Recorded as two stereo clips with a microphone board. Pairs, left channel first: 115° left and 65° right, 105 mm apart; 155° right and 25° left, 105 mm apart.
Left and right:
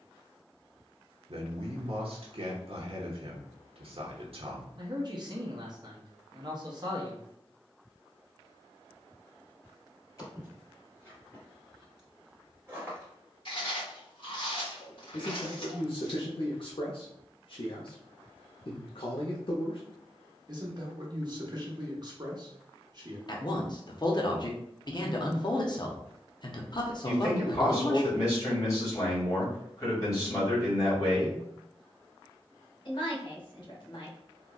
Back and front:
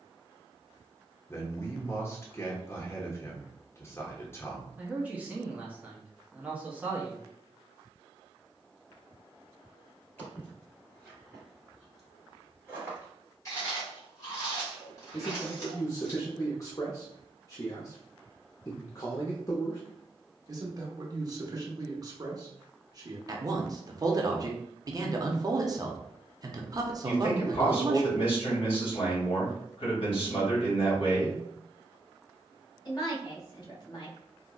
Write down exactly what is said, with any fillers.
Then we must get ahead of him, decided Tom. I heard you singing last night, and also saw you. Is it that you sufficiently express? She asked. In calling it the worst? Isn't that what you sufficiently express? She asked. At once, the folded object began to unfold itself and to puff itself up. You think it possible that Mister and Missus Langmore could have been smothered in that way? In my case, interrupted Mike,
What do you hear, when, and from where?
1.3 s a man speaking: 90° right, 0.7 m
4.8 s a man speaking: 50° right, 0.7 m
10.2 s footsteps: 145° left, 2.0 m; by 13.1 s 30° right, 1.8 m
13.4 s chewing: 145° left, 1.6 m
15.1 s a man speaking: 145° left, 0.5 m
20.5 s a man speaking: 25° right, 0.9 m
23.3 s a man speaking: 70° left, 0.6 m
27.0 s a man speaking: 170° left, 1.9 m
32.9 s a woman speaking: 155° left, 1.1 m